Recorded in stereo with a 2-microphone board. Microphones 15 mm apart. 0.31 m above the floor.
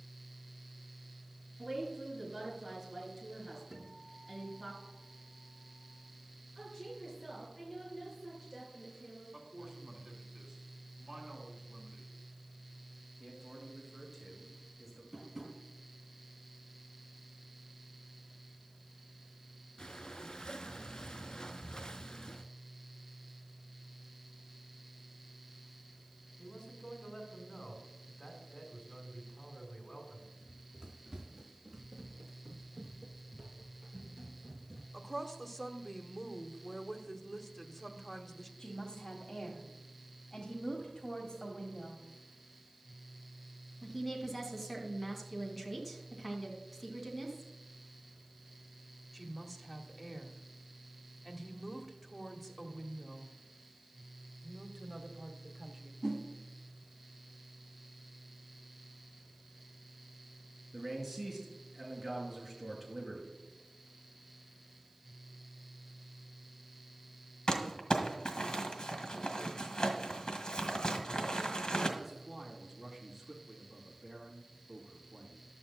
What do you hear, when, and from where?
1.6 s a woman speaking: 5° left (ahead or behind), 5.5 m
3.7 s a guitar: 20° right (ahead or behind), 2 m
6.5 s a woman speaking: 10° left (ahead or behind), 6.5 m
9.3 s a man speaking: 20° right (ahead or behind), 2.5 m
13.2 s a man speaking: 5° left (ahead or behind), 2 m
15.1 s tapping: centre (ahead or behind), 4.5 m
19.8 s breathing: 65° left (ahead or behind), 0.7 m
26.4 s a man speaking: 65° left (ahead or behind), 2.5 m
30.4 s running footsteps: 55° right (ahead or behind), 1.8 m; by 34.8 s 25° left (ahead or behind), 5.5 m
34.9 s a woman speaking: 20° left (ahead or behind), 0.9 m
38.6 s a woman speaking: 50° left (ahead or behind), 1.4 m
43.8 s a woman speaking: 15° left (ahead or behind), 2.5 m
49.1 s a woman speaking: 15° left (ahead or behind), 1.4 m
54.4 s a woman speaking: 25° right (ahead or behind), 1.6 m
56.0 s a whoosh: 30° left (ahead or behind), 2.5 m
60.7 s a man speaking: centre (ahead or behind), 5.5 m
67.5 s crumpling: 60° left (ahead or behind), 1.7 m
72.0 s a man speaking: 5° right (ahead or behind), 2.5 m